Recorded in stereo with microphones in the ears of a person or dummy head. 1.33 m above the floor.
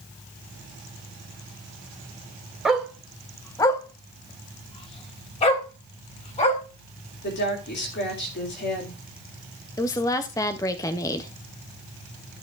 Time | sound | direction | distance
2.6 | a dog barking | 5° right (ahead or behind) | 0.7 m
7.2 | a woman speaking | 60° left (ahead or behind) | 2 m
9.8 | a woman speaking | 15° left (ahead or behind) | 0.5 m